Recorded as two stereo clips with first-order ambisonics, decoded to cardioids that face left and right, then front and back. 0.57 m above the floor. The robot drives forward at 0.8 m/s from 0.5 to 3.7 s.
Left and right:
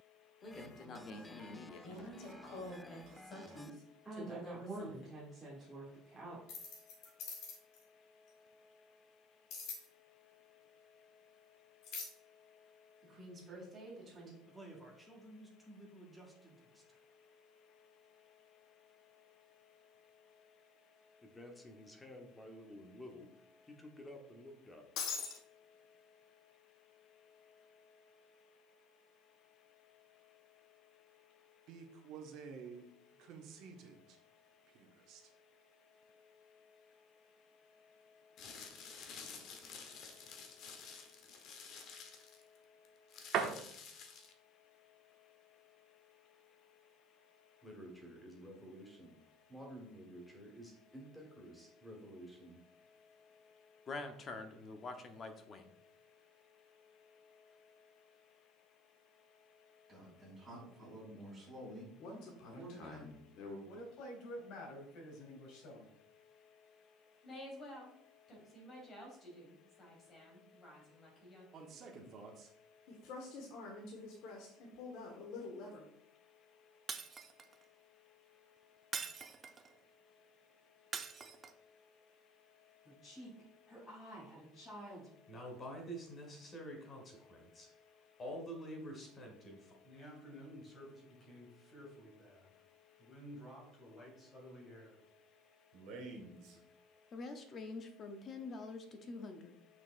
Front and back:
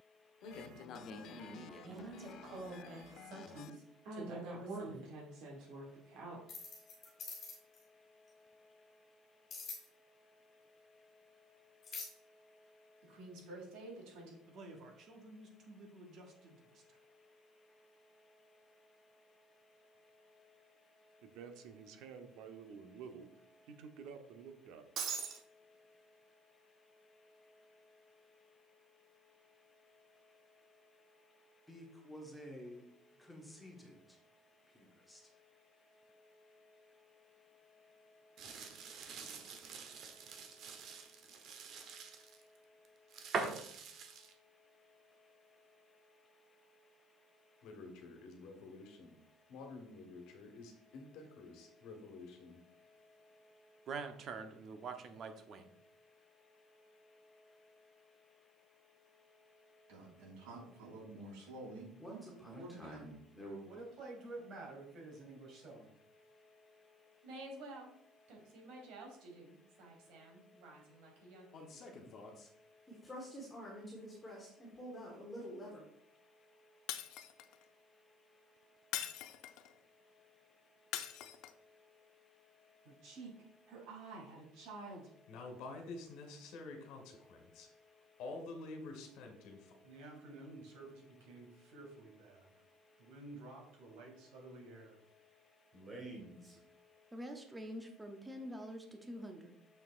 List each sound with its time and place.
0.4 s a man speaking: 30° left, 1.4 m; by 2.7 s 140° left, 1.1 m
1.9 s a woman speaking: 125° left, 2.5 m; by 5.0 s 145° left, 3.5 m
4.0 s a woman speaking: 175° right, 1.7 m
6.5 s keys jangling: 60° left, 2.5 m
13.0 s a woman speaking: 165° right, 4 m
14.5 s a man speaking: 175° left, 1.4 m
21.2 s a man speaking: 165° left, 0.9 m
25.0 s breaking glass: 125° left, 1.1 m
31.7 s a man speaking: 90° right, 1.4 m
38.4 s crumpling: 130° left, 1.0 m
43.3 s a door slam: 125° right, 1.0 m
47.6 s a man speaking: 10° left, 1.6 m
53.9 s a man speaking: 140° left, 0.8 m
59.9 s a man speaking: 175° right, 5 m
62.0 s a man speaking: 85° left, 1.8 m
63.7 s a man speaking: 120° left, 3 m
67.2 s a woman speaking: 155° left, 3 m
71.5 s a man speaking: 40° right, 1.1 m
72.9 s a woman speaking: 75° left, 1.5 m
76.9 s breaking glass: 20° right, 0.5 m
82.8 s a woman speaking: 160° left, 4.5 m
85.3 s a man speaking: 25° left, 1.8 m
89.8 s a man speaking: 160° left, 3.5 m
95.7 s a man speaking: 105° right, 2.5 m
97.1 s a woman speaking: 105° left, 0.8 m